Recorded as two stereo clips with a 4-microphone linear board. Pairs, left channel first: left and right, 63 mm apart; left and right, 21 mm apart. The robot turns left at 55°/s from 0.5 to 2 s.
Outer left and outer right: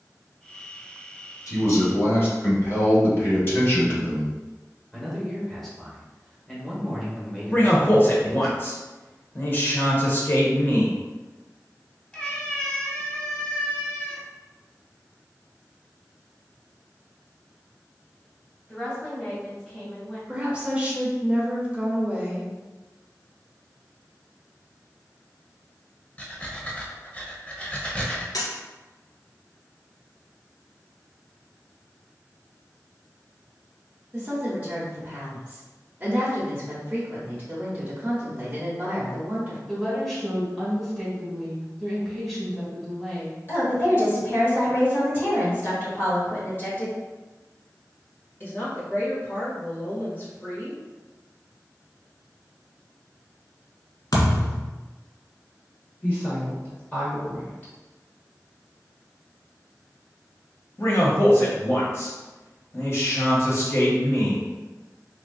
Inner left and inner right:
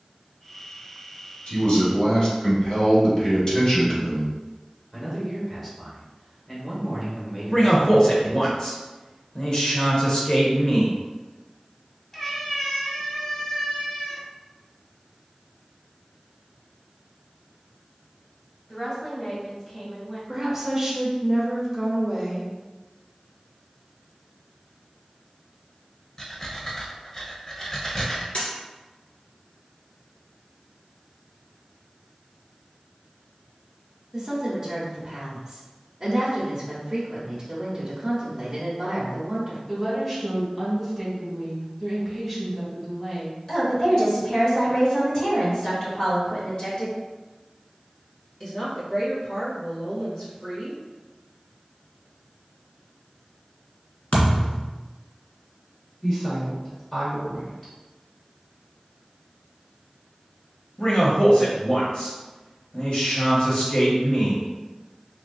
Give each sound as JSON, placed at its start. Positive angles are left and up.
{"t": 1.5, "sound": "a man speaking", "side_deg": 55, "distance_m": 1.5}
{"t": 4.9, "sound": "a man speaking", "side_deg": 5, "distance_m": 1.3}
{"t": 7.5, "sound": "a man speaking", "side_deg": 35, "distance_m": 0.9}
{"t": 12.1, "sound": "a cat meowing", "side_deg": 15, "distance_m": 1.3}
{"t": 18.7, "sound": "a woman speaking", "side_deg": 25, "distance_m": 1.9}
{"t": 20.3, "sound": "a woman speaking", "side_deg": -20, "distance_m": 0.9}
{"t": 26.2, "sound": "breathing", "side_deg": 20, "distance_m": 0.7}
{"t": 28.3, "sound": "a dropped coin", "side_deg": 85, "distance_m": 1.6}
{"t": 34.1, "sound": "a woman speaking", "side_deg": -20, "distance_m": 1.1}
{"t": 39.7, "sound": "a woman speaking", "side_deg": 5, "distance_m": 1.7}
{"t": 43.5, "sound": "a woman speaking", "side_deg": 35, "distance_m": 1.7}
{"t": 48.4, "sound": "a woman speaking", "side_deg": 35, "distance_m": 1.5}
{"t": 54.1, "sound": "a thud", "side_deg": 90, "distance_m": 1.2}
{"t": 56.0, "sound": "a woman speaking", "side_deg": 25, "distance_m": 1.3}
{"t": 60.8, "sound": "a man speaking", "side_deg": 45, "distance_m": 1.5}